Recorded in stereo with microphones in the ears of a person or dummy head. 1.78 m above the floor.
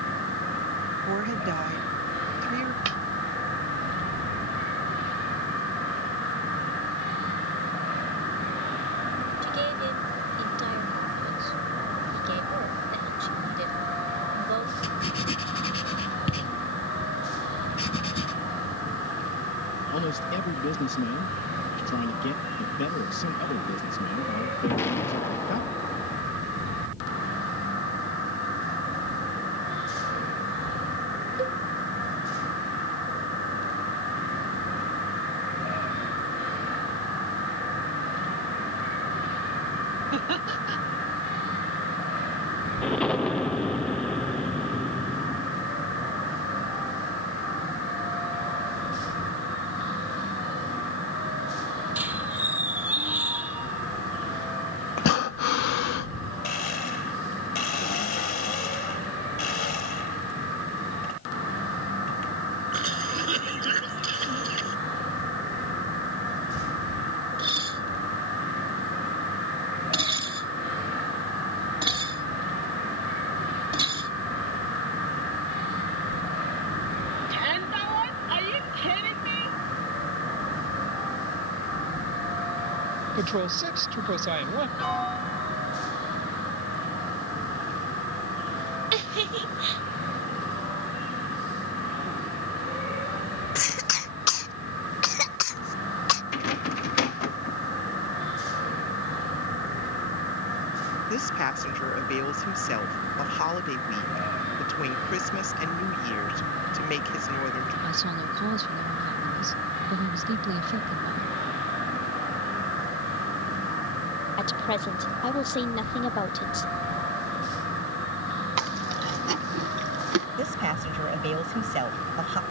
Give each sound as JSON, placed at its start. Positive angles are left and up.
{"t": 1.1, "sound": "a woman speaking", "side_deg": -60}
{"t": 2.9, "sound": "a cupboard door", "side_deg": -85}
{"t": 9.4, "sound": "a woman speaking", "side_deg": -65}
{"t": 14.8, "sound": "writing", "side_deg": 30}
{"t": 19.9, "sound": "a man speaking", "side_deg": 55}
{"t": 24.6, "sound": "an explosion", "side_deg": 15}
{"t": 31.4, "sound": "a cowbell", "side_deg": -30}
{"t": 40.1, "sound": "laughter", "side_deg": -85}
{"t": 42.8, "sound": "an explosion", "side_deg": 5}
{"t": 52.0, "sound": "a squeak", "side_deg": -10}
{"t": 55.0, "sound": "breathing", "side_deg": 70}
{"t": 56.4, "sound": "a blender", "side_deg": 50}
{"t": 62.7, "sound": "a cough", "side_deg": -45}
{"t": 67.4, "sound": "dishes clattering", "side_deg": -30}
{"t": 77.3, "sound": "a shout", "side_deg": -80}
{"t": 83.2, "sound": "a woman speaking", "side_deg": -45}
{"t": 84.8, "sound": "a piano", "side_deg": -5}
{"t": 88.9, "sound": "a giggle", "side_deg": -80}
{"t": 93.5, "sound": "a cough", "side_deg": 70}
{"t": 96.3, "sound": "a rattle", "side_deg": 60}
{"t": 101.1, "sound": "a woman speaking", "side_deg": 50}
{"t": 107.8, "sound": "a woman speaking", "side_deg": -65}
{"t": 114.4, "sound": "a woman speaking", "side_deg": 25}
{"t": 118.6, "sound": "chewing", "side_deg": -70}
{"t": 120.4, "sound": "a woman speaking", "side_deg": -40}